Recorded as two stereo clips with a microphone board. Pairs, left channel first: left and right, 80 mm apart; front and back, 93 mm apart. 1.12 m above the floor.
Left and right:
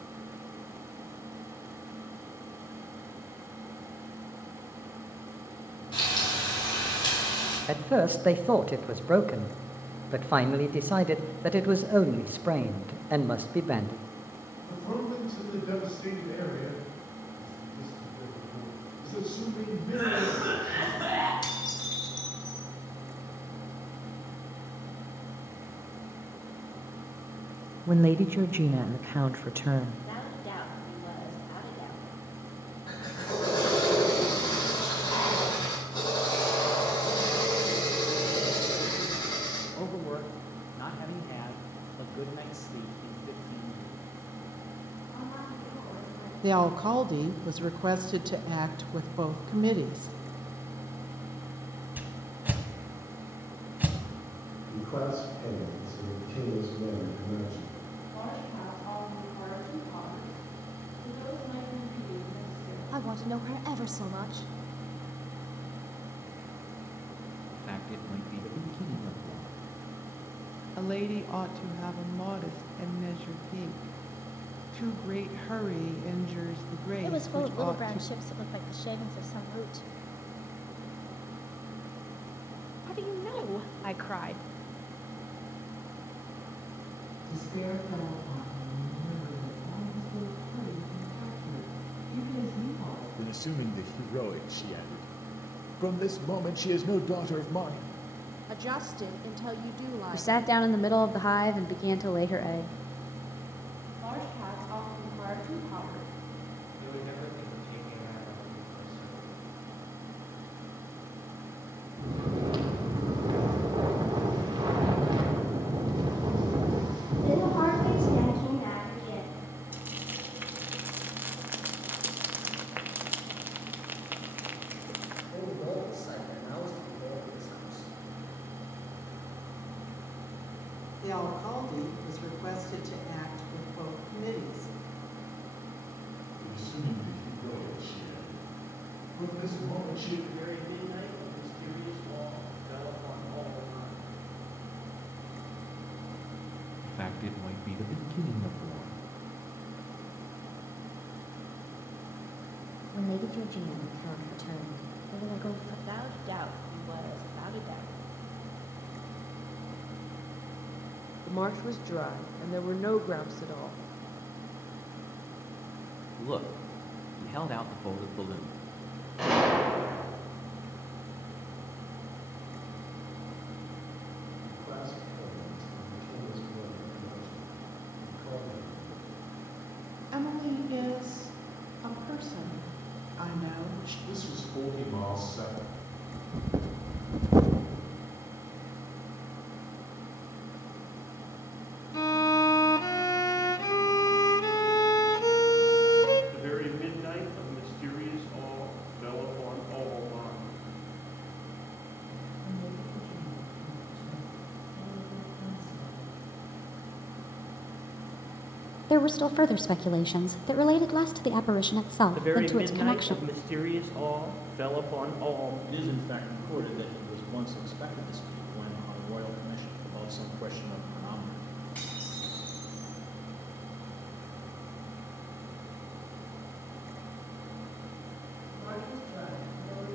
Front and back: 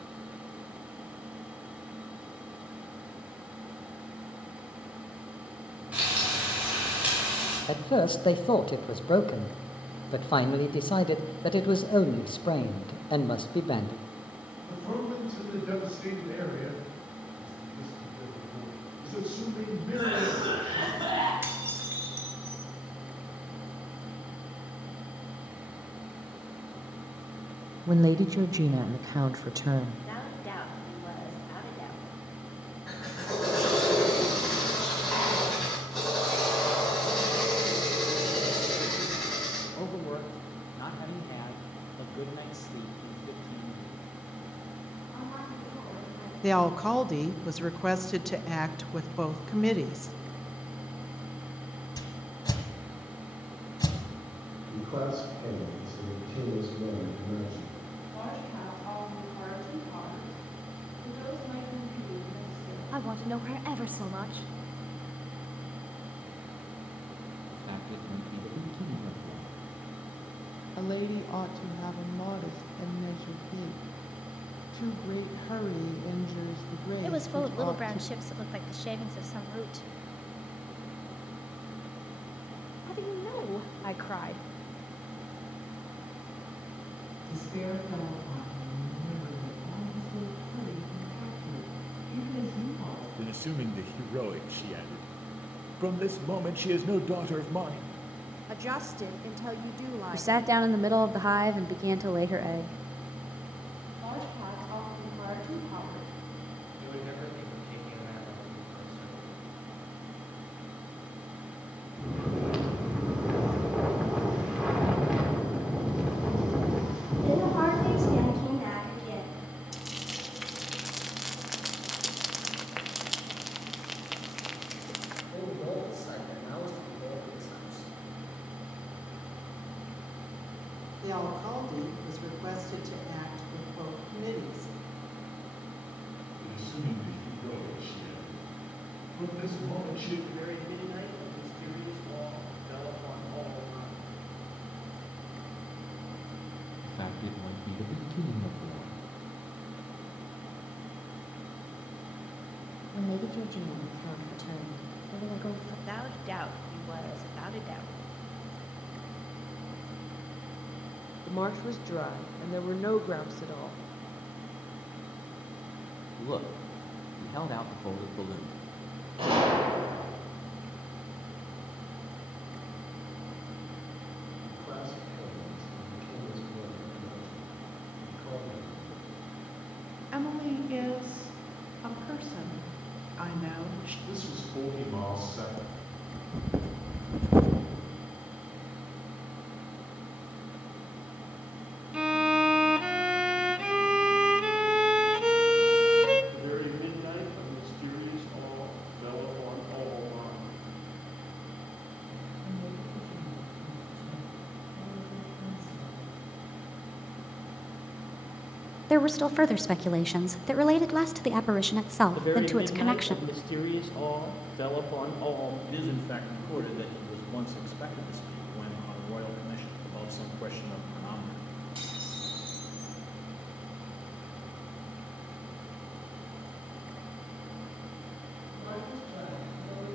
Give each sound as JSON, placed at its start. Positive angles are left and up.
{"t": 5.9, "sound": "frying", "azimuth_deg": 105, "distance_m": 6.5}
{"t": 7.7, "sound": "a man speaking", "azimuth_deg": -20, "distance_m": 0.8}
{"t": 14.7, "sound": "a man speaking", "azimuth_deg": 105, "distance_m": 6.5}
{"t": 19.9, "sound": "a cough", "azimuth_deg": -155, "distance_m": 6.0}
{"t": 21.4, "sound": "dishes clattering", "azimuth_deg": 115, "distance_m": 1.9}
{"t": 27.9, "sound": "a woman speaking", "azimuth_deg": -145, "distance_m": 0.6}
{"t": 30.1, "sound": "a woman speaking", "azimuth_deg": 70, "distance_m": 2.5}
{"t": 32.9, "sound": "a drill", "azimuth_deg": 85, "distance_m": 8.5}
{"t": 39.8, "sound": "a man speaking", "azimuth_deg": 45, "distance_m": 1.2}
{"t": 45.1, "sound": "a woman speaking", "azimuth_deg": 75, "distance_m": 8.5}
{"t": 46.4, "sound": "a woman speaking", "azimuth_deg": -85, "distance_m": 0.7}
{"t": 52.0, "sound": "a whoosh", "azimuth_deg": -30, "distance_m": 1.5}
{"t": 54.7, "sound": "a man speaking", "azimuth_deg": 135, "distance_m": 4.0}
{"t": 58.1, "sound": "a woman speaking", "azimuth_deg": 85, "distance_m": 9.0}
{"t": 62.9, "sound": "a woman speaking", "azimuth_deg": -110, "distance_m": 0.7}
{"t": 67.5, "sound": "a man speaking", "azimuth_deg": 165, "distance_m": 1.4}
{"t": 70.8, "sound": "a woman speaking", "azimuth_deg": 15, "distance_m": 0.9}
{"t": 77.0, "sound": "a woman speaking", "azimuth_deg": 95, "distance_m": 0.5}
{"t": 82.9, "sound": "a woman speaking", "azimuth_deg": 25, "distance_m": 0.6}
{"t": 87.3, "sound": "a woman speaking", "azimuth_deg": 65, "distance_m": 8.5}
{"t": 93.2, "sound": "a man speaking", "azimuth_deg": 120, "distance_m": 0.8}
{"t": 98.5, "sound": "a woman speaking", "azimuth_deg": -120, "distance_m": 0.8}
{"t": 100.1, "sound": "a woman speaking", "azimuth_deg": 130, "distance_m": 0.5}
{"t": 104.0, "sound": "a woman speaking", "azimuth_deg": -145, "distance_m": 3.5}
{"t": 106.8, "sound": "a man speaking", "azimuth_deg": 105, "distance_m": 5.5}
{"t": 112.0, "sound": "snoring", "azimuth_deg": -100, "distance_m": 2.5}
{"t": 117.2, "sound": "a woman speaking", "azimuth_deg": 90, "distance_m": 8.5}
{"t": 119.7, "sound": "frying", "azimuth_deg": -95, "distance_m": 0.7}
{"t": 125.3, "sound": "a man speaking", "azimuth_deg": 55, "distance_m": 5.0}
{"t": 131.0, "sound": "a woman speaking", "azimuth_deg": 135, "distance_m": 2.5}
{"t": 136.4, "sound": "a man speaking", "azimuth_deg": 75, "distance_m": 6.5}
{"t": 140.2, "sound": "a man speaking", "azimuth_deg": -120, "distance_m": 4.0}
{"t": 146.8, "sound": "a man speaking", "azimuth_deg": 20, "distance_m": 1.2}
{"t": 152.9, "sound": "a woman speaking", "azimuth_deg": 45, "distance_m": 1.5}
{"t": 155.9, "sound": "a woman speaking", "azimuth_deg": -90, "distance_m": 1.3}
{"t": 161.3, "sound": "a woman speaking", "azimuth_deg": 50, "distance_m": 0.7}
{"t": 166.2, "sound": "a man speaking", "azimuth_deg": 25, "distance_m": 1.0}
{"t": 169.2, "sound": "a gunshot", "azimuth_deg": -175, "distance_m": 5.0}
{"t": 174.4, "sound": "a man speaking", "azimuth_deg": -100, "distance_m": 4.5}
{"t": 180.1, "sound": "a woman speaking", "azimuth_deg": -105, "distance_m": 1.9}
{"t": 184.1, "sound": "a man speaking", "azimuth_deg": 105, "distance_m": 3.0}
{"t": 185.6, "sound": "breathing", "azimuth_deg": -120, "distance_m": 0.6}
{"t": 191.9, "sound": "a violin", "azimuth_deg": 105, "distance_m": 0.6}
{"t": 196.3, "sound": "a man speaking", "azimuth_deg": 160, "distance_m": 3.0}
{"t": 202.4, "sound": "a woman speaking", "azimuth_deg": 115, "distance_m": 6.5}
{"t": 208.9, "sound": "a woman speaking", "azimuth_deg": 90, "distance_m": 0.6}
{"t": 212.2, "sound": "a man speaking", "azimuth_deg": -30, "distance_m": 1.4}
{"t": 215.7, "sound": "a man speaking", "azimuth_deg": -60, "distance_m": 2.0}
{"t": 221.8, "sound": "dishes clattering", "azimuth_deg": 160, "distance_m": 5.5}
{"t": 228.5, "sound": "a woman speaking", "azimuth_deg": -170, "distance_m": 5.5}